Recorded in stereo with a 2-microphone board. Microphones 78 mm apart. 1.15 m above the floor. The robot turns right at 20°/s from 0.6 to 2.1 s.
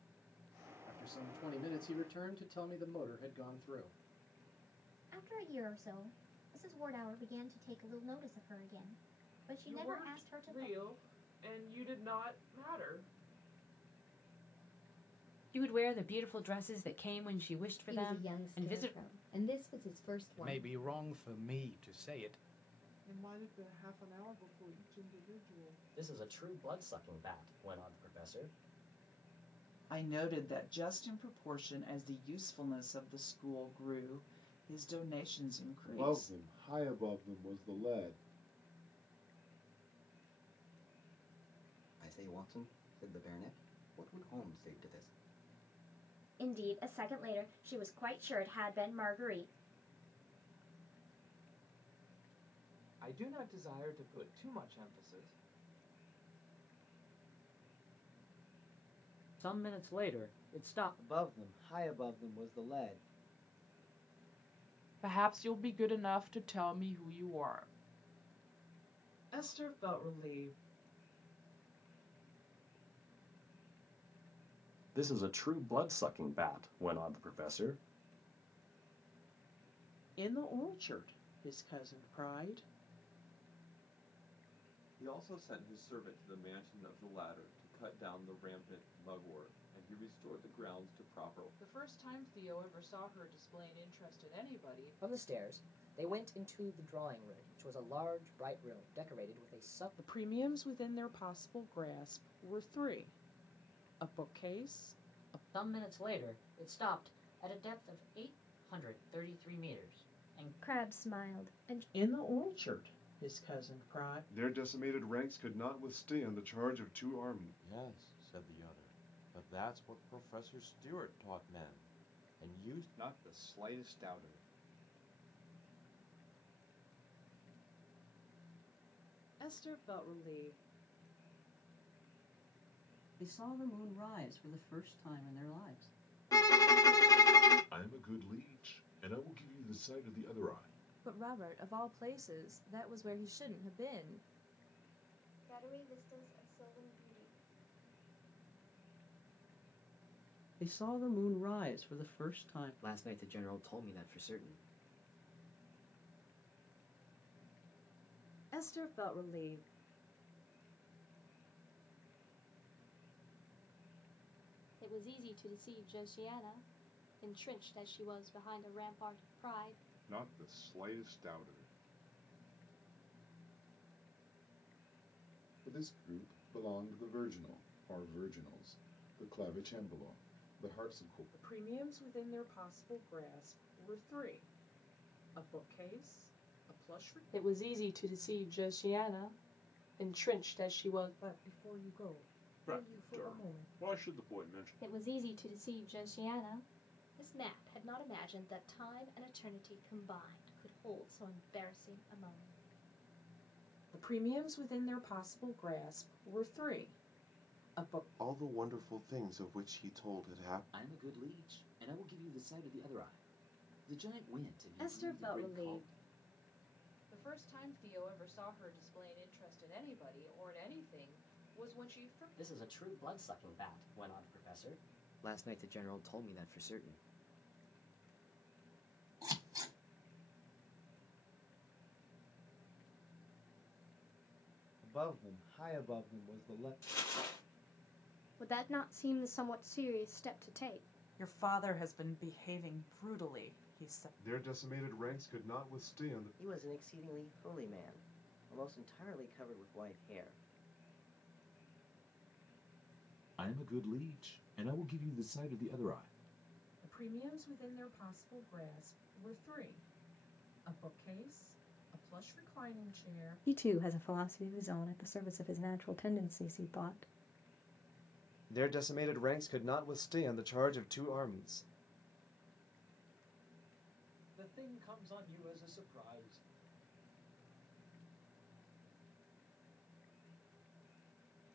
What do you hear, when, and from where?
0.9 s a man speaking: 55° left (ahead or behind), 2.0 m; by 4.0 s 70° left (ahead or behind), 2.0 m
5.1 s a woman speaking: 45° right (ahead or behind), 1.6 m
9.7 s a woman speaking: 65° right (ahead or behind), 1.4 m
15.5 s a woman speaking: 25° left (ahead or behind), 0.8 m
17.9 s a woman speaking: 75° left (ahead or behind), 0.7 m
20.4 s a man speaking: 10° right (ahead or behind), 0.6 m
23.1 s a woman speaking: 45° right (ahead or behind), 1.2 m
26.0 s a man speaking: 75° right (ahead or behind), 1.6 m
29.9 s a woman speaking: 85° left, 1.6 m
35.9 s a man speaking: 80° right, 1.2 m
42.0 s a man speaking: 55° left (ahead or behind), 1.9 m
46.4 s a woman speaking: 30° right (ahead or behind), 1.4 m
53.0 s a man speaking: 55° right (ahead or behind), 1.4 m
59.4 s a man speaking: 25° left (ahead or behind), 0.5 m
61.0 s a man speaking: 5° left (ahead or behind), 0.9 m
65.0 s a woman speaking: 10° right (ahead or behind), 0.8 m
69.3 s a woman speaking: 75° left (ahead or behind), 2 m
75.0 s a man speaking: 40° right (ahead or behind), 0.8 m
80.2 s a woman speaking: 65° left (ahead or behind), 0.8 m
85.0 s a man speaking: 65° left (ahead or behind), 1.6 m
91.6 s a woman speaking: 60° left (ahead or behind), 1.9 m
95.0 s a man speaking: 35° right (ahead or behind), 0.8 m
100.0 s a woman speaking: 65° left (ahead or behind), 0.6 m
105.5 s a man speaking: 70° left (ahead or behind), 2.0 m
110.6 s a woman speaking: 30° left (ahead or behind), 0.7 m
111.9 s a woman speaking: 80° left, 0.9 m
114.3 s a man speaking: 20° left (ahead or behind), 1.2 m
117.6 s a man speaking: 55° left (ahead or behind), 0.8 m
123.0 s a man speaking: 65° right (ahead or behind), 1.0 m
129.4 s a woman speaking: 70° left (ahead or behind), 0.9 m
133.2 s a woman speaking: 35° left (ahead or behind), 2.5 m
136.3 s a violin: 50° left (ahead or behind), 0.7 m
137.7 s a man speaking: 15° left (ahead or behind), 1.4 m
141.1 s a woman speaking: 45° right (ahead or behind), 0.7 m
145.5 s a woman speaking: 40° left (ahead or behind), 2.5 m
150.6 s a woman speaking: 20° left (ahead or behind), 0.6 m
152.8 s a man speaking: 30° left (ahead or behind), 1.0 m
158.5 s a woman speaking: 35° left (ahead or behind), 0.6 m
164.8 s a woman speaking: 80° left, 0.8 m
170.1 s a man speaking: 55° right (ahead or behind), 0.7 m
175.7 s a man speaking: 65° left (ahead or behind), 1.6 m
181.3 s a woman speaking: 35° left (ahead or behind), 1.9 m
187.3 s a woman speaking: 50° left (ahead or behind), 0.9 m
191.2 s a woman speaking: 40° left (ahead or behind), 0.8 m
192.7 s a man speaking: 40° left (ahead or behind), 1.4 m
194.8 s a woman speaking: 40° left (ahead or behind), 1.5 m
197.2 s a woman speaking: 75° left (ahead or behind), 1.2 m
203.9 s a woman speaking: 50° left (ahead or behind), 1.4 m
208.2 s a man speaking: 55° right (ahead or behind), 0.7 m
210.7 s a man speaking: 75° right (ahead or behind), 1.2 m
214.8 s a woman speaking: 50° left (ahead or behind), 1.9 m
217.1 s a woman speaking: 30° left (ahead or behind), 1.8 m
222.4 s a man speaking: 70° left (ahead or behind), 1.9 m
225.2 s a man speaking: 35° left (ahead or behind), 0.5 m
229.2 s scissors: 50° right (ahead or behind), 1.4 m
234.8 s a man speaking: 10° left (ahead or behind), 0.6 m
236.8 s crumpling: 40° left (ahead or behind), 2 m
238.4 s a woman speaking: 30° left (ahead or behind), 0.7 m
241.2 s a woman speaking: 45° left (ahead or behind), 0.8 m
244.2 s a man speaking: 30° left (ahead or behind), 2 m
246.4 s a man speaking: 15° left (ahead or behind), 0.8 m
253.4 s a man speaking: 15° right (ahead or behind), 0.9 m
256.8 s a woman speaking: 30° left (ahead or behind), 2.5 m
263.5 s a woman speaking: 25° left (ahead or behind), 0.6 m
268.5 s a man speaking: 60° left (ahead or behind), 0.6 m
274.4 s a man speaking: 70° right (ahead or behind), 1.7 m